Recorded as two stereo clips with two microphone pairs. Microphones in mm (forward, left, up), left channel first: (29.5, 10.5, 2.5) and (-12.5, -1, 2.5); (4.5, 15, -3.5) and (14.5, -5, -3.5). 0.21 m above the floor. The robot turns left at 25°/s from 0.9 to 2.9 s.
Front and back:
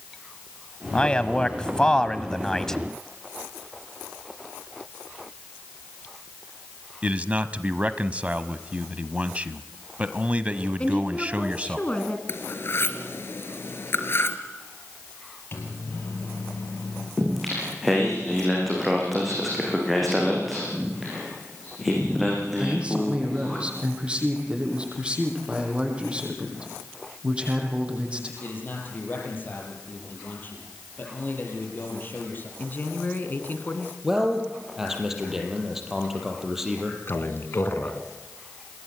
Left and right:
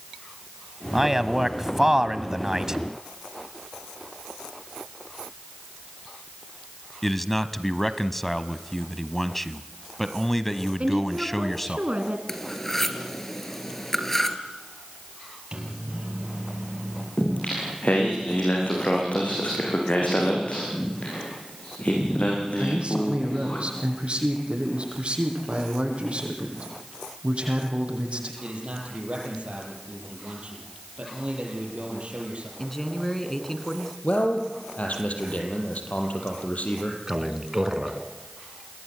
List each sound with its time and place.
0.9 s a man speaking: straight ahead, 1.0 m; by 2.8 s 45° right, 1.0 m
7.0 s a man speaking: 170° right, 1.1 m
10.8 s a woman speaking: 45° right, 2.5 m
12.3 s cutlery clinking: 40° left, 2 m
15.5 s a microwave: 10° right, 5 m
17.2 s singing: 100° left, 8.5 m
22.6 s a man speaking: 100° right, 7 m
28.4 s a man speaking: 30° right, 7 m
32.6 s a man speaking: 45° left, 2.5 m
34.0 s a man speaking: 110° left, 5.5 m
37.1 s a man speaking: 5° left, 2.5 m